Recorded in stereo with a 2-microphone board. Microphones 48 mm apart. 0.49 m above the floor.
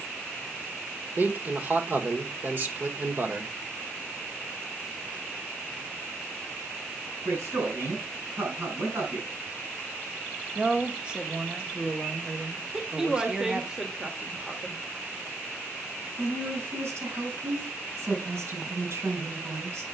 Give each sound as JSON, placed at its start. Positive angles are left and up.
{"t": 1.2, "sound": "a man speaking", "side_deg": -45, "distance_m": 1.2}
{"t": 7.2, "sound": "a man speaking", "side_deg": -75, "distance_m": 4.5}
{"t": 10.6, "sound": "a woman speaking", "side_deg": -20, "distance_m": 0.8}
{"t": 12.7, "sound": "a woman speaking", "side_deg": -15, "distance_m": 1.2}
{"t": 16.2, "sound": "a woman speaking", "side_deg": -70, "distance_m": 3.5}